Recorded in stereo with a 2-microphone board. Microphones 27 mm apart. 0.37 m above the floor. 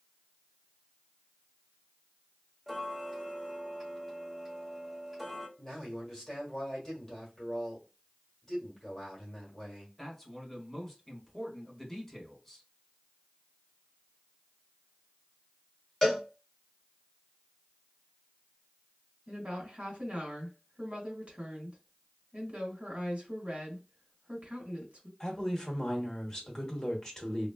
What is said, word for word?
Now you understand why I didn't, after all, didn't go out in that way. That's one of the most important of the details. In about half an hour, her mother returned, and though her eyes were red, her countenance was Happily for miners, a good lurch to leap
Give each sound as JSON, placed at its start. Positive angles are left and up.
{"t": 2.7, "sound": "ticking", "side_deg": 0, "distance_m": 0.7}
{"t": 5.6, "sound": "a man speaking", "side_deg": 25, "distance_m": 1.5}
{"t": 10.0, "sound": "a man speaking", "side_deg": 15, "distance_m": 1.3}
{"t": 16.0, "sound": "a cowbell", "side_deg": 15, "distance_m": 1.7}
{"t": 19.3, "sound": "a woman speaking", "side_deg": -50, "distance_m": 1.3}
{"t": 25.2, "sound": "a woman speaking", "side_deg": 25, "distance_m": 1.0}